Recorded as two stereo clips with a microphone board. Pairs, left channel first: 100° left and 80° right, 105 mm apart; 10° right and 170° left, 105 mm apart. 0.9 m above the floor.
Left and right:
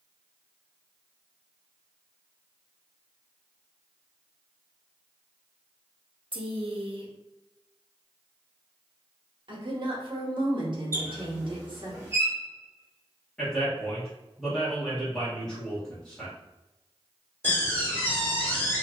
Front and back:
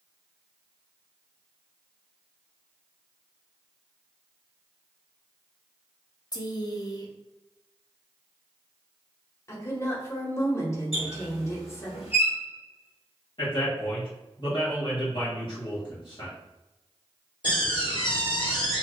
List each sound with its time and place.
6.3 s a woman speaking: 60° right, 0.8 m
9.5 s a woman speaking: 70° right, 1.3 m
10.9 s a squeak: 15° right, 2.0 m
13.4 s a man speaking: 20° left, 1.2 m
17.4 s a door slam: 30° left, 1.6 m